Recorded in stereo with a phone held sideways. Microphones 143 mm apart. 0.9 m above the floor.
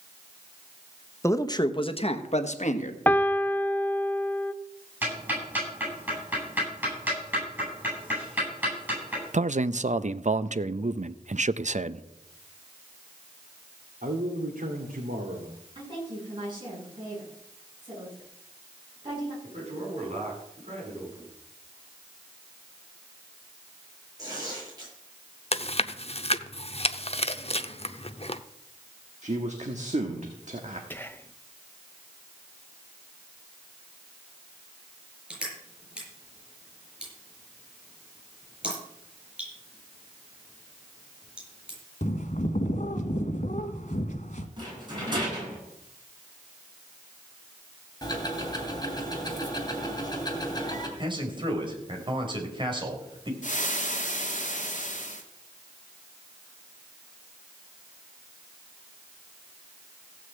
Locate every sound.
1.2 s a man speaking: 20° left (ahead or behind), 1.0 m; by 3.0 s 60° left (ahead or behind), 1.4 m
3.1 s a piano: 15° left (ahead or behind), 0.6 m
5.0 s ticking: 15° right (ahead or behind), 10 m
9.3 s a man speaking: 55° right (ahead or behind), 0.6 m
14.0 s a man speaking: 80° right, 2.5 m
15.8 s a woman speaking: 35° right (ahead or behind), 9 m
19.4 s a man speaking: 50° right (ahead or behind), 6.5 m
24.2 s tearing paper: 25° right (ahead or behind), 7.5 m
25.5 s chewing: 45° left (ahead or behind), 0.6 m
29.2 s a man speaking: 55° right (ahead or behind), 1.5 m
30.9 s whispering: 15° left (ahead or behind), 0.6 m
35.3 s crushing: 5° right (ahead or behind), 8 m
42.0 s a bird: 65° left (ahead or behind), 1.5 m
44.6 s a rattle: 30° right (ahead or behind), 9 m
48.0 s ticking: 30° left (ahead or behind), 3 m
51.0 s a man speaking: 35° right (ahead or behind), 4 m
53.4 s frying: 60° left (ahead or behind), 2.5 m